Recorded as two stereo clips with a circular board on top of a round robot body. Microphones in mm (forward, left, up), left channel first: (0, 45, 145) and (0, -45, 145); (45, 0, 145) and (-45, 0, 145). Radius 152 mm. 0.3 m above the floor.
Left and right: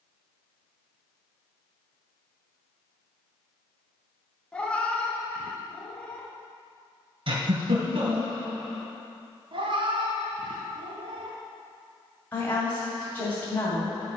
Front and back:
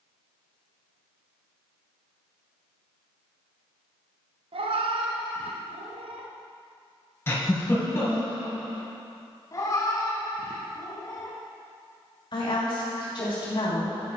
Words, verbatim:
I asked just now.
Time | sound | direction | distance
4.5 | a cat meowing | 170° left | 0.9 m
7.3 | a giggle | 65° right | 1.7 m
9.5 | a cat meowing | 60° right | 0.9 m
12.3 | a woman speaking | 20° left | 2.5 m